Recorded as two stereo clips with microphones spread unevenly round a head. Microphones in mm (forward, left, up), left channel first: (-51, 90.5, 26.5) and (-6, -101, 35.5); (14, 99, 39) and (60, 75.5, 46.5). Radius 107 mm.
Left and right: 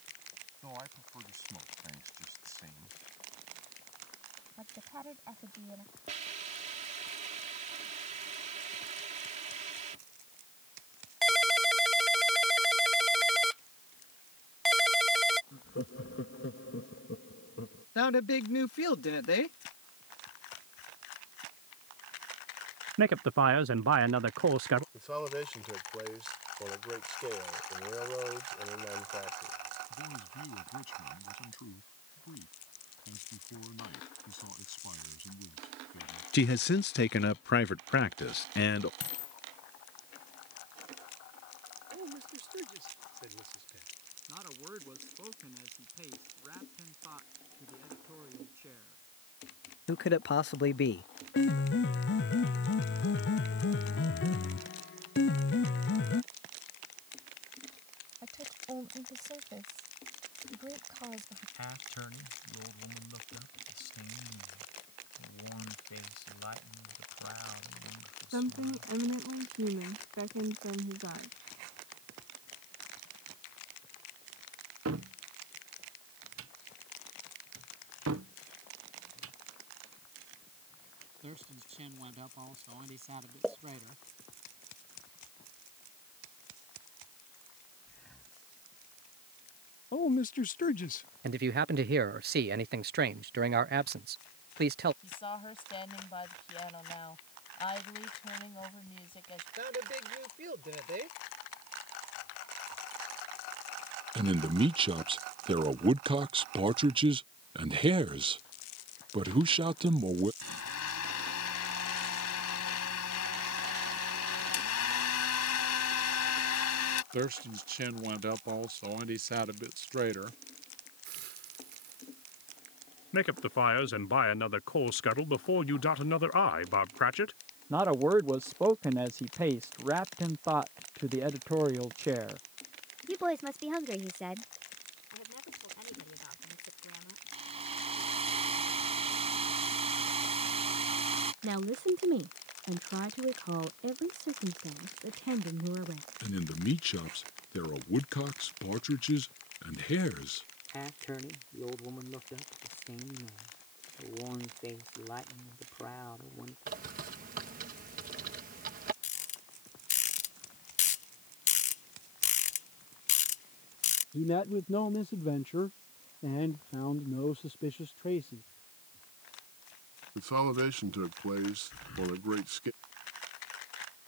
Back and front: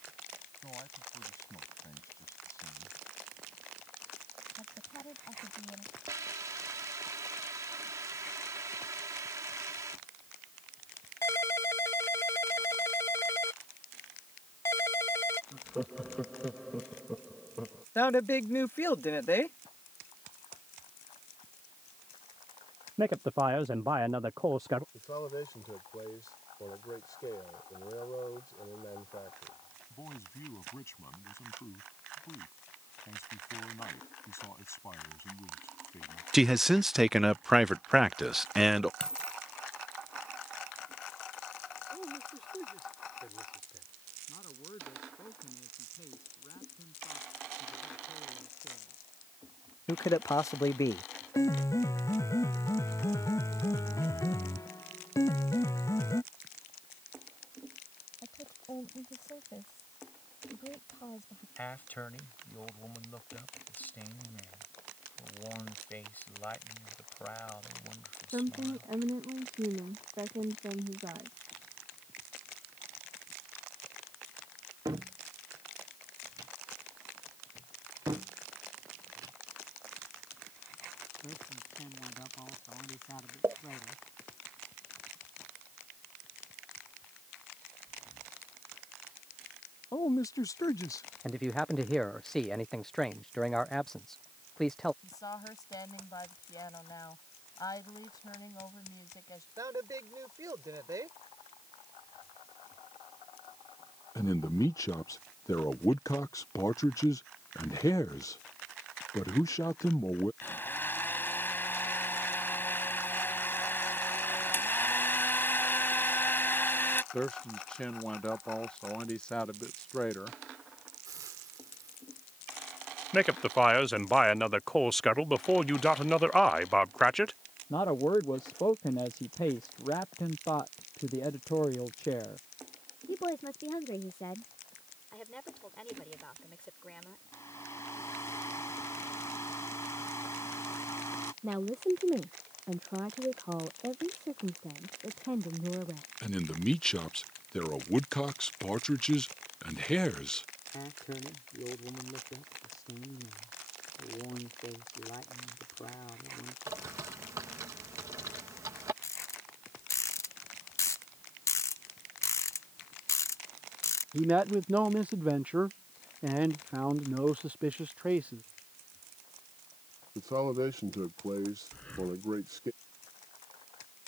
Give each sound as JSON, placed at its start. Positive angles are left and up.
{"t": 0.6, "sound": "a man speaking", "azimuth_deg": -150}
{"t": 4.6, "sound": "a woman speaking", "azimuth_deg": -150}
{"t": 6.1, "sound": "a hiss", "azimuth_deg": -20}
{"t": 11.2, "sound": "a ringtone", "azimuth_deg": -165}
{"t": 15.5, "sound": "laughter", "azimuth_deg": 65}
{"t": 17.9, "sound": "a woman speaking", "azimuth_deg": 110}
{"t": 23.0, "sound": "a man speaking", "azimuth_deg": -85}
{"t": 24.9, "sound": "a man speaking", "azimuth_deg": -165}
{"t": 29.9, "sound": "a man speaking", "azimuth_deg": 120}
{"t": 36.3, "sound": "a man speaking", "azimuth_deg": 60}
{"t": 39.0, "sound": "a dropped coin", "azimuth_deg": 80}
{"t": 41.9, "sound": "a man speaking", "azimuth_deg": -110}
{"t": 44.3, "sound": "a man speaking", "azimuth_deg": -155}
{"t": 49.9, "sound": "a man speaking", "azimuth_deg": 135}
{"t": 51.3, "sound": "a piano", "azimuth_deg": 135}
{"t": 58.2, "sound": "a woman speaking", "azimuth_deg": -150}
{"t": 61.6, "sound": "a man speaking", "azimuth_deg": 95}
{"t": 68.3, "sound": "a woman speaking", "azimuth_deg": -50}
{"t": 74.8, "sound": "a cupboard door", "azimuth_deg": -50}
{"t": 81.2, "sound": "a man speaking", "azimuth_deg": -135}
{"t": 83.4, "sound": "a pop", "azimuth_deg": 15}
{"t": 87.8, "sound": "breathing", "azimuth_deg": -170}
{"t": 89.9, "sound": "a man speaking", "azimuth_deg": 150}
{"t": 91.2, "sound": "a man speaking", "azimuth_deg": -115}
{"t": 95.0, "sound": "a woman speaking", "azimuth_deg": 165}
{"t": 99.6, "sound": "a woman speaking", "azimuth_deg": -25}
{"t": 104.2, "sound": "a man speaking", "azimuth_deg": -140}
{"t": 110.4, "sound": "a blender", "azimuth_deg": 105}
{"t": 117.1, "sound": "a man speaking", "azimuth_deg": -120}
{"t": 121.0, "sound": "a hiss", "azimuth_deg": -35}
{"t": 123.1, "sound": "a man speaking", "azimuth_deg": 70}
{"t": 127.7, "sound": "a man speaking", "azimuth_deg": -155}
{"t": 133.1, "sound": "a woman speaking", "azimuth_deg": -160}
{"t": 135.1, "sound": "a woman speaking", "azimuth_deg": 85}
{"t": 137.3, "sound": "a hair dryer", "azimuth_deg": -140}
{"t": 141.4, "sound": "a woman speaking", "azimuth_deg": -100}
{"t": 146.2, "sound": "a man speaking", "azimuth_deg": 75}
{"t": 150.7, "sound": "a man speaking", "azimuth_deg": -175}
{"t": 156.7, "sound": "a bird", "azimuth_deg": -30}
{"t": 159.0, "sound": "a rattle", "azimuth_deg": 150}
{"t": 164.1, "sound": "a man speaking", "azimuth_deg": 40}
{"t": 170.2, "sound": "a man speaking", "azimuth_deg": -75}
{"t": 171.7, "sound": "breathing", "azimuth_deg": 90}